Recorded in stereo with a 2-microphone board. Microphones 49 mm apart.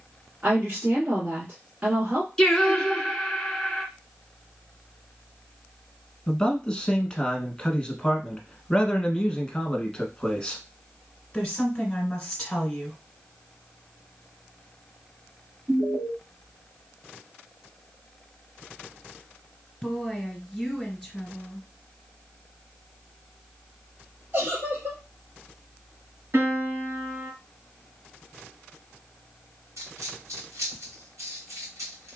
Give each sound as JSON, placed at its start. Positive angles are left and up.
{"t": 0.4, "sound": "a woman speaking", "side_deg": -30, "distance_m": 1.8}
{"t": 2.4, "sound": "singing", "side_deg": 15, "distance_m": 1.0}
{"t": 6.3, "sound": "a man speaking", "side_deg": 20, "distance_m": 1.0}
{"t": 11.3, "sound": "a woman speaking", "side_deg": 15, "distance_m": 1.6}
{"t": 15.7, "sound": "an alarm", "side_deg": -35, "distance_m": 2.0}
{"t": 19.8, "sound": "a woman speaking", "side_deg": -5, "distance_m": 1.7}
{"t": 24.3, "sound": "a giggle", "side_deg": -45, "distance_m": 2.0}
{"t": 26.3, "sound": "a piano", "side_deg": -55, "distance_m": 2.0}
{"t": 29.8, "sound": "a dropped coin", "side_deg": -85, "distance_m": 1.7}